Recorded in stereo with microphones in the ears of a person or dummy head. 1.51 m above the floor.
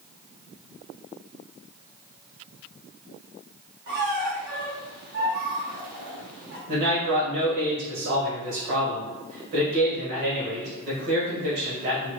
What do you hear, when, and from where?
3.9 s a squeak: 55° right (ahead or behind), 0.8 m
6.7 s a man speaking: 60° right (ahead or behind), 1.3 m